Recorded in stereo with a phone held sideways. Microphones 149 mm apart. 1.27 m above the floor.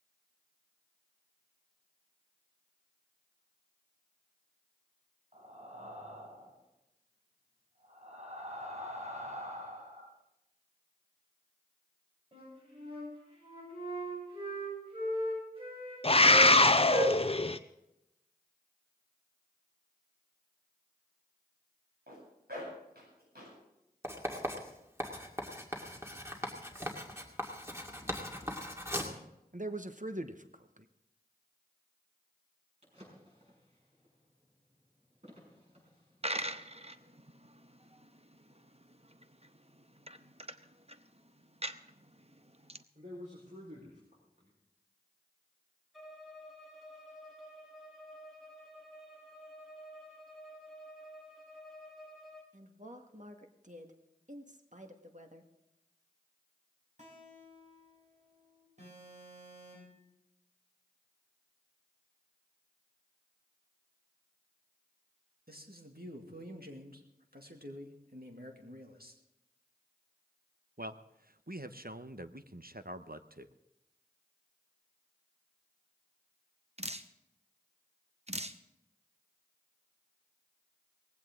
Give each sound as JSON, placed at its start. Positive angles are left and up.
{"t": 5.3, "sound": "breathing", "side_deg": -45, "distance_m": 3.5}
{"t": 12.3, "sound": "a flute", "side_deg": -35, "distance_m": 9.0}
{"t": 16.0, "sound": "a scream", "side_deg": 40, "distance_m": 0.5}
{"t": 22.1, "sound": "a zipper", "side_deg": -85, "distance_m": 9.0}
{"t": 24.0, "sound": "writing", "side_deg": -15, "distance_m": 2.0}
{"t": 29.5, "sound": "a man speaking", "side_deg": -55, "distance_m": 0.9}
{"t": 32.8, "sound": "a drawer", "side_deg": -40, "distance_m": 6.5}
{"t": 36.2, "sound": "a dropped coin", "side_deg": -40, "distance_m": 0.6}
{"t": 43.0, "sound": "a man speaking", "side_deg": -50, "distance_m": 4.5}
{"t": 45.9, "sound": "a violin", "side_deg": 0, "distance_m": 3.0}
{"t": 52.5, "sound": "a woman speaking", "side_deg": -50, "distance_m": 1.6}
{"t": 57.0, "sound": "a guitar", "side_deg": -50, "distance_m": 6.0}
{"t": 58.8, "sound": "an alarm", "side_deg": -50, "distance_m": 8.5}
{"t": 65.5, "sound": "a man speaking", "side_deg": -75, "distance_m": 2.0}
{"t": 70.8, "sound": "a man speaking", "side_deg": -70, "distance_m": 0.8}
{"t": 76.8, "sound": "dripping", "side_deg": -45, "distance_m": 0.8}